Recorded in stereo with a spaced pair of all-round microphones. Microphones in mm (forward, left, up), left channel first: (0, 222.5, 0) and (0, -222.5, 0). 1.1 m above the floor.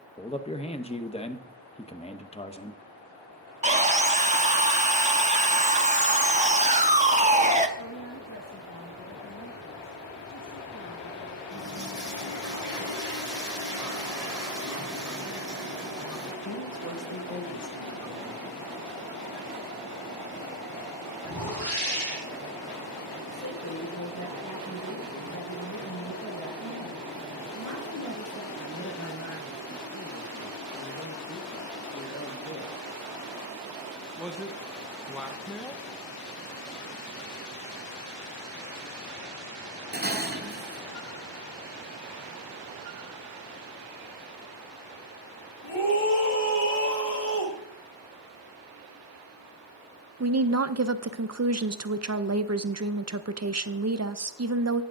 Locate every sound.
0.2 s a man speaking: 15° left (ahead or behind), 0.7 m
3.6 s sawing: 15° right (ahead or behind), 0.6 m
7.8 s a woman speaking: 50° left (ahead or behind), 1.2 m
11.5 s a toilet flushing: 40° left (ahead or behind), 2 m
16.4 s a woman speaking: 60° left (ahead or behind), 1.4 m
21.2 s a whoosh: 65° left (ahead or behind), 3.5 m
23.3 s a woman speaking: 40° left (ahead or behind), 5.5 m
28.6 s a man speaking: 30° left (ahead or behind), 1.3 m
34.2 s a man speaking: centre (ahead or behind), 0.9 m
39.9 s dishes clattering: 20° right (ahead or behind), 0.6 m
45.6 s a scream: 80° left, 3 m
50.2 s a woman speaking: 35° right (ahead or behind), 0.5 m